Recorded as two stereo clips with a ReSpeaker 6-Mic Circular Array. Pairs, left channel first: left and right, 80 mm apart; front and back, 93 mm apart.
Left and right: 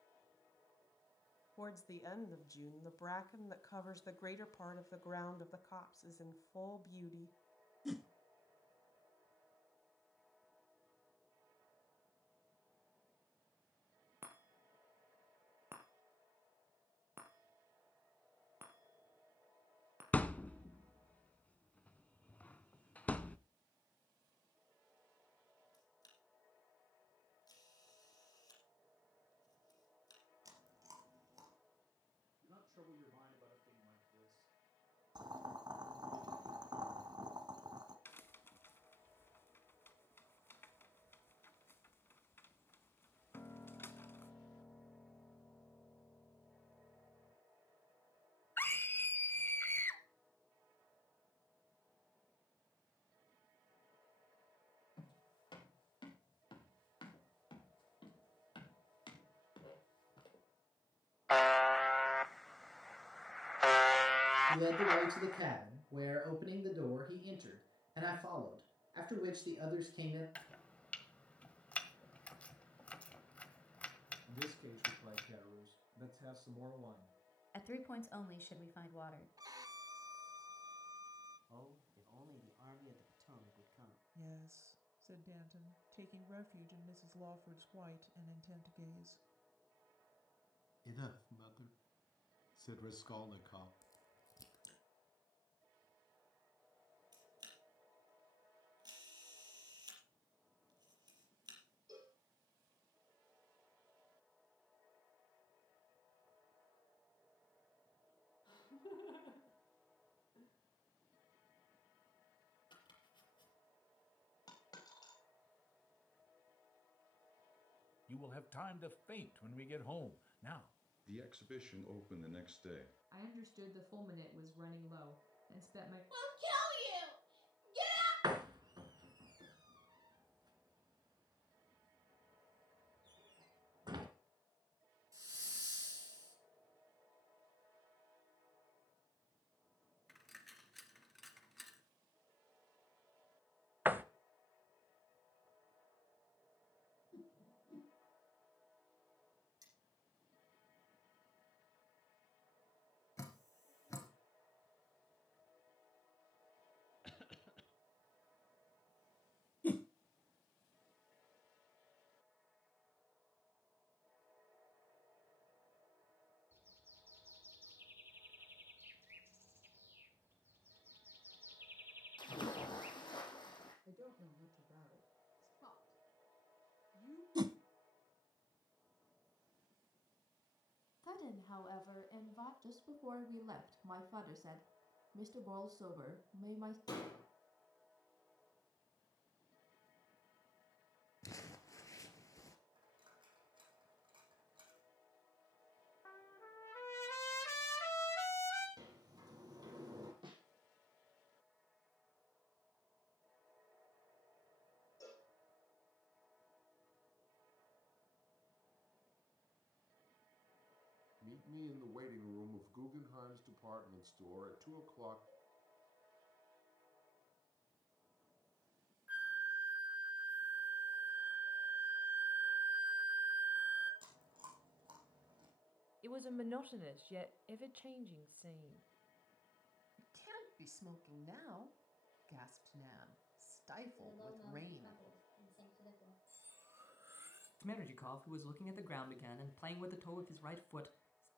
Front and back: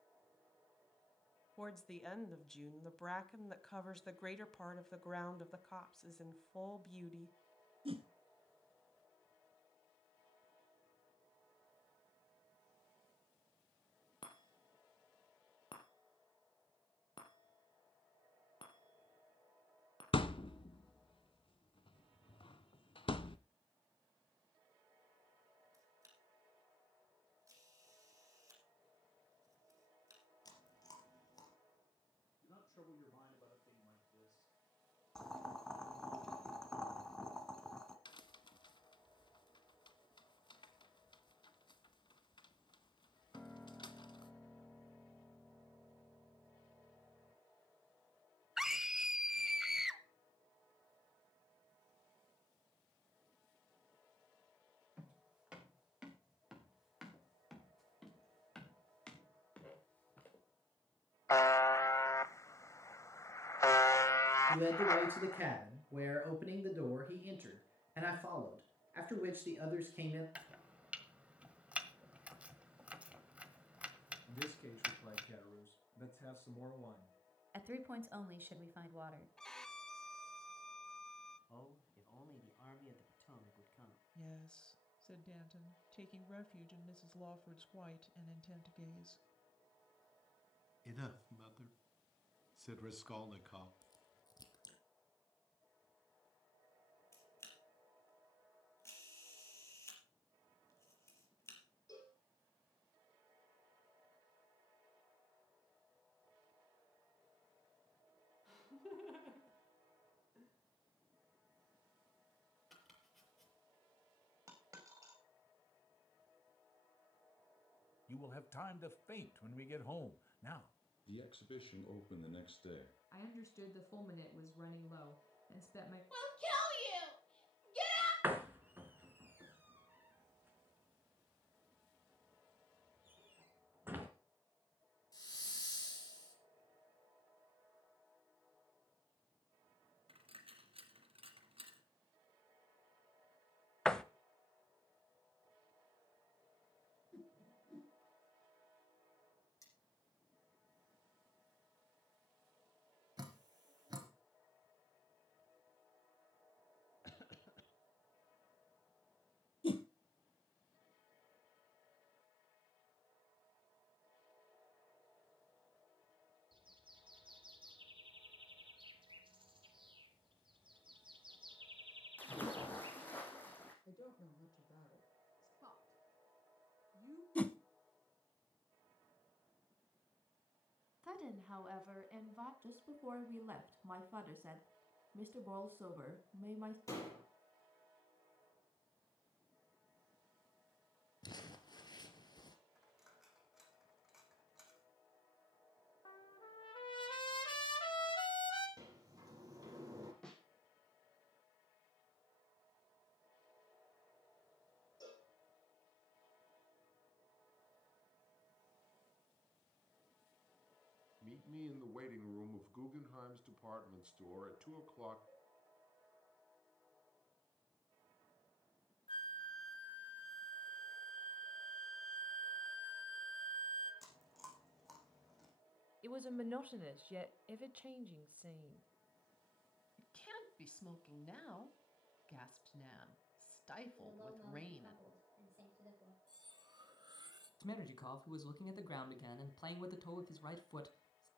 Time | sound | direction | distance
1.6 | a woman speaking | 85° left | 1.4 m
7.8 | a whoosh | 175° right | 1.1 m
14.2 | a chime | 30° right | 3 m
20.1 | a thud | 20° left | 0.8 m
25.7 | a camera shutter | 125° left | 5.5 m
30.4 | chewing | 45° right | 3.5 m
32.4 | a man speaking | 55° right | 8.5 m
35.1 | boiling | 80° right | 2.5 m
38.0 | a crack | 30° left | 1.0 m
43.3 | a piano | 80° left | 1.2 m
48.6 | a scream | 100° left | 1.2 m
55.0 | footsteps | 105° left | 5.5 m
61.3 | a buzzer | straight ahead | 0.5 m
64.5 | a man speaking | 110° right | 4.5 m
70.3 | chopping | 135° left | 1.4 m
74.3 | a man speaking | 60° right | 4 m
77.5 | a woman speaking | 130° left | 1.7 m
79.4 | a violin | 80° right | 0.7 m
81.5 | a man speaking | 65° right | 2.5 m
84.2 | a woman speaking | 75° right | 1.3 m
90.8 | a man speaking | 95° left | 1.9 m
93.8 | a crack | 45° left | 1.6 m
97.1 | a camera shutter | 60° right | 5.5 m
101.9 | a cowbell | 50° right | 9.5 m
108.5 | laughter | 95° left | 6.5 m
112.7 | chopping | 90° left | 7 m
114.5 | a dropped coin | 125° left | 5.5 m
118.1 | a man speaking | 40° left | 1.1 m
121.1 | a man speaking | 10° right | 3.5 m
123.1 | a woman speaking | 55° right | 2.5 m
126.1 | a shout | 80° right | 6.5 m
128.2 | a door slam | 110° right | 3 m
135.1 | a hiss | 45° right | 5.5 m
140.1 | a dropped coin | straight behind | 2 m
143.8 | a door slam | 70° right | 0.9 m
147.1 | a whoosh | 85° left | 3.5 m
149.6 | cutlery clinking | 55° right | 8.5 m
153.2 | dripping | 140° left | 3 m
157.0 | a cough | 10° left | 1.1 m
159.6 | a whoosh | 20° left | 1.3 m
166.5 | a bird | 150° right | 1.9 m
172.2 | a splash | 70° left | 3.5 m
173.8 | a woman speaking | 45° right | 9 m
175.6 | a woman speaking | 130° left | 3.5 m
177.3 | a whoosh | 75° right | 0.8 m
181.0 | a woman speaking | 100° left | 2.5 m
182.6 | a woman speaking | 115° right | 2 m
186.9 | a door slam | 55° left | 5.5 m
191.2 | crumpling | 45° left | 1.6 m
192.8 | a dropped coin | 95° right | 4 m
196.1 | a trumpet | 35° left | 2.5 m
198.8 | a sliding door | 125° right | 3 m
200.2 | a snare drum | 80° right | 4 m
205.0 | a cowbell | 45° left | 9 m
211.2 | a man speaking | 100° right | 2.5 m
215.3 | a cowbell | 70° right | 8 m
219.1 | a flute | 20° right | 1.7 m
224.0 | chewing | 90° right | 4.5 m
226.0 | a woman speaking | 125° right | 1.0 m
230.0 | a woman speaking | 70° right | 1.5 m
233.9 | a woman speaking | 125° left | 5.5 m
236.3 | cutlery clinking | 145° right | 2 m
237.6 | a man speaking | 35° left | 2 m